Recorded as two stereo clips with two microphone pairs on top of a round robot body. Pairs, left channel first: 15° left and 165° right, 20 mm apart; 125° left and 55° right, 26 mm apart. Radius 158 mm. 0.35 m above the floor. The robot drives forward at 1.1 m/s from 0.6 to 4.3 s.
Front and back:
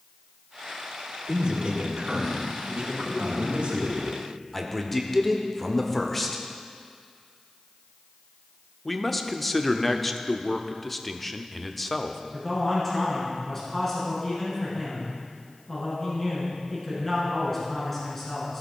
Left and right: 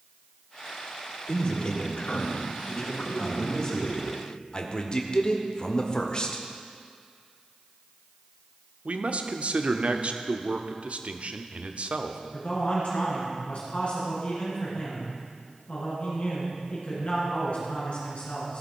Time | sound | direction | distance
1.3 | a man speaking | 130° left | 2.5 m
4.5 | a man speaking | 85° left | 1.5 m
8.8 | a man speaking | 65° right | 1.2 m
12.3 | a man speaking | 85° left | 6 m